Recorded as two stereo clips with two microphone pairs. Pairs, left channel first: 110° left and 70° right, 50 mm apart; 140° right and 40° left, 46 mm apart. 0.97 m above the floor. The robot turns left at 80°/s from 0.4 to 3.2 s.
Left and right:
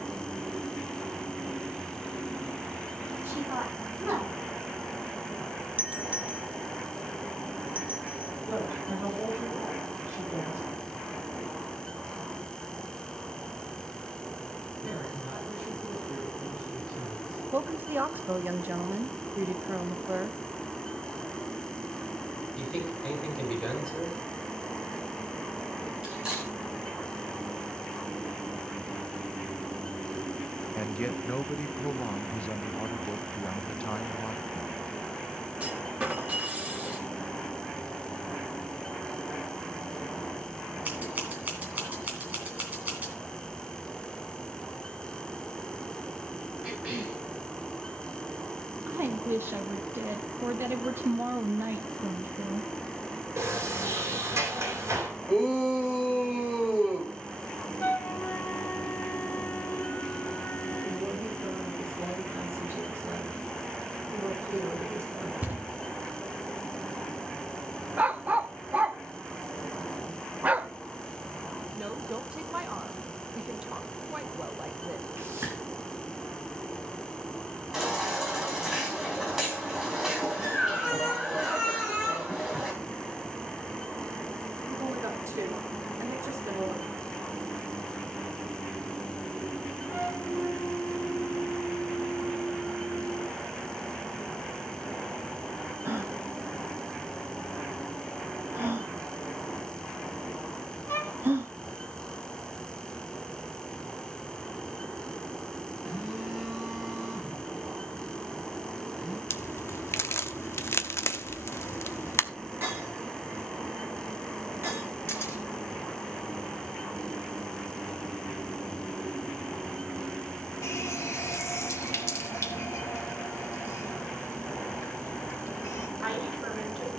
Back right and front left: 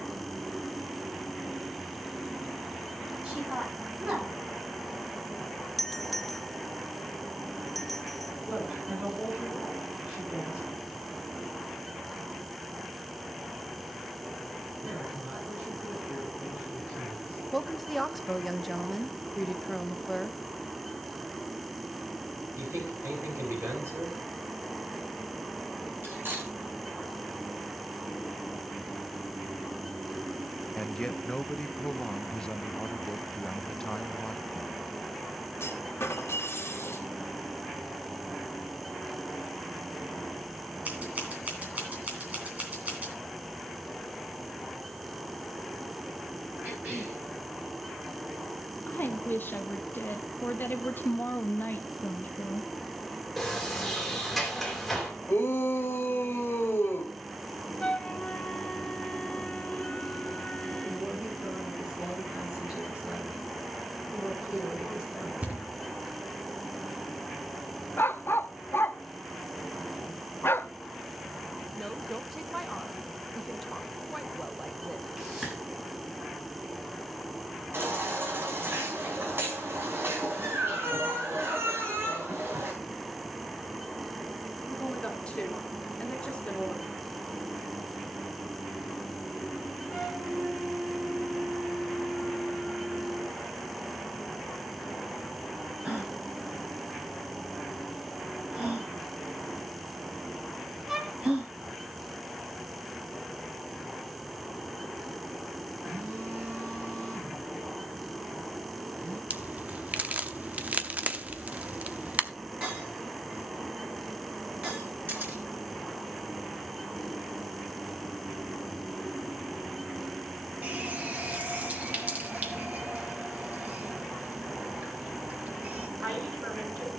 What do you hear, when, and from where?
3.2 s a woman speaking: 20° right, 7.5 m
5.8 s a doorbell: 55° right, 0.6 m
8.5 s a woman speaking: 25° right, 10 m
14.8 s a man speaking: 5° left, 8.5 m
17.5 s a woman speaking: 55° right, 0.8 m
22.6 s a man speaking: 30° left, 5 m
26.0 s cutlery clinking: straight ahead, 4.5 m
30.8 s a man speaking: 160° left, 0.5 m
35.6 s a clunk: 130° right, 1.8 m
40.9 s scissors: 15° right, 3 m
46.6 s a cough: 5° right, 8.5 m
48.9 s a woman speaking: 105° right, 0.9 m
53.4 s a sliding door: 50° right, 3.5 m
55.3 s a shout: straight behind, 1.9 m
57.8 s a flute: 160° left, 0.7 m
60.8 s a woman speaking: 25° right, 9.5 m
65.4 s a thud: 15° right, 2.0 m
68.0 s a dog barking: 125° right, 0.6 m
71.7 s a woman speaking: 50° right, 0.7 m
75.2 s a whoosh: 30° right, 5.5 m
77.7 s a baby crying: 10° left, 3.5 m
84.7 s a woman speaking: 75° right, 2 m
89.9 s a flute: 40° right, 4.5 m
95.8 s a gasp: 30° right, 2.5 m
100.9 s a violin: 115° left, 1.3 m
105.8 s a phone buzzing: 10° left, 8.5 m
109.3 s a crack: 90° left, 0.7 m
112.6 s breaking glass: 25° right, 7.5 m
115.1 s a camera shutter: 75° left, 3.5 m
120.6 s a running tap: 90° left, 1.4 m
126.0 s a woman speaking: 10° left, 7.5 m